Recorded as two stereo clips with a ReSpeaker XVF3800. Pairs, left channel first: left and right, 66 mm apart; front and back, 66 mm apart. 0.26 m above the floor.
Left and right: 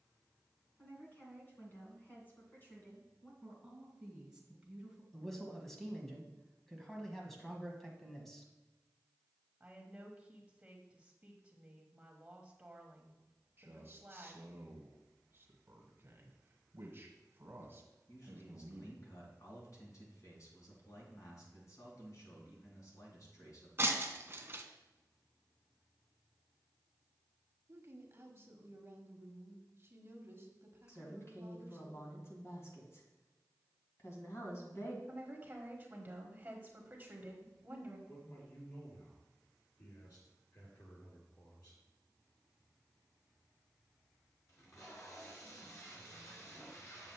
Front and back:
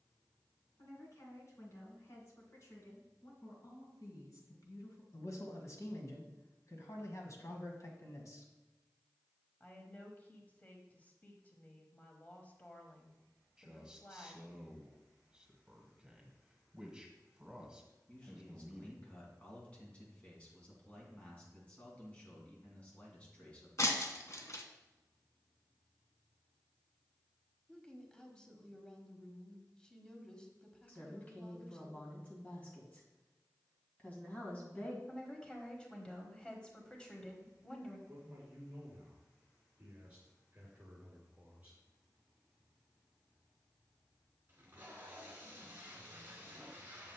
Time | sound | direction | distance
0.8 | a woman speaking | 35° left | 2.5 m
3.4 | a woman speaking | 15° right | 2.5 m
5.1 | a man speaking | 5° left | 1.6 m
9.6 | a woman speaking | 35° right | 1.3 m
13.6 | a man speaking | 105° right | 1.4 m
18.1 | a man speaking | 70° left | 2.5 m
23.8 | breaking glass | 35° right | 0.8 m
27.7 | a woman speaking | 70° right | 1.1 m
30.9 | a woman speaking | 60° left | 2.5 m
35.1 | a woman speaking | 65° right | 1.4 m
38.1 | a man speaking | 115° left | 3.5 m
44.5 | tape being pulled | 120° left | 2 m